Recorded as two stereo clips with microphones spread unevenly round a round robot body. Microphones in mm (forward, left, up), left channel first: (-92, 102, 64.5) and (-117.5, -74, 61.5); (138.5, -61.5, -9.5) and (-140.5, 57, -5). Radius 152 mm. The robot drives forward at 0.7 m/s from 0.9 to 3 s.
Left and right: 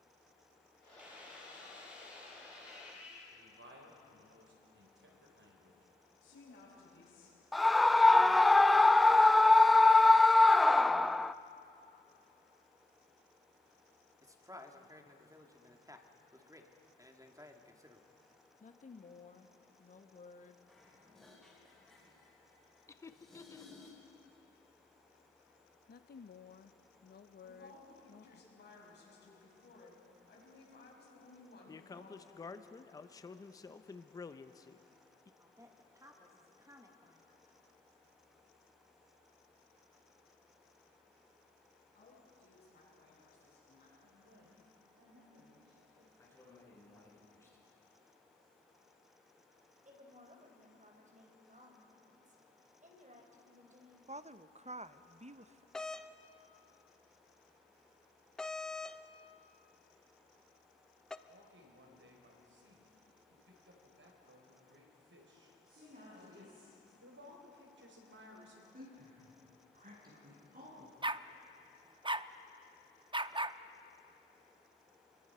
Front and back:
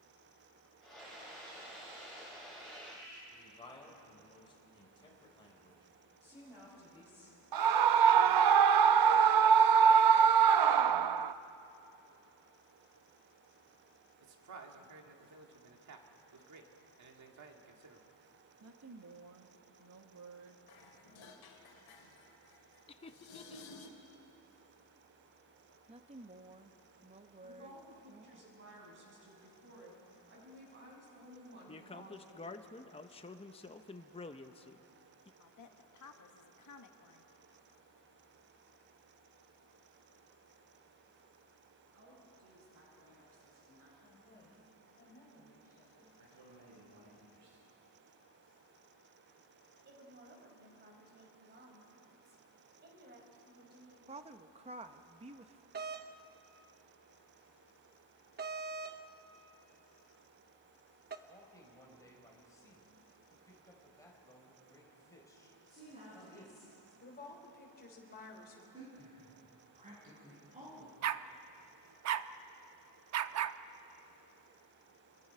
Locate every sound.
1.0 s a squeak: straight behind, 6.5 m
3.3 s a man speaking: 100° right, 4 m
6.2 s a woman speaking: 75° left, 6.5 m
7.5 s a scream: 170° left, 0.7 m
14.2 s a man speaking: 170° right, 2 m
18.6 s a woman speaking: 120° left, 1.4 m
20.7 s dishes clattering: 5° right, 2.5 m
22.9 s laughter: 25° left, 0.7 m
25.9 s a woman speaking: 90° left, 0.9 m
27.4 s a woman speaking: 105° left, 6.5 m
31.7 s a man speaking: 30° left, 0.8 m
35.4 s a woman speaking: 25° right, 1.4 m
42.0 s a woman speaking: 110° left, 9 m
44.0 s a woman speaking: 85° right, 4 m
46.2 s a man speaking: 155° left, 10 m
49.9 s a woman speaking: 145° right, 4.5 m
54.1 s a woman speaking: 135° right, 0.8 m
55.7 s a doorbell: 165° left, 0.9 m
61.3 s a man speaking: 105° right, 4 m
65.7 s a woman speaking: 135° right, 7.5 m
67.0 s a woman speaking: 80° right, 3.5 m
68.7 s a woman speaking: 135° right, 9 m
71.0 s a dog barking: 165° right, 0.6 m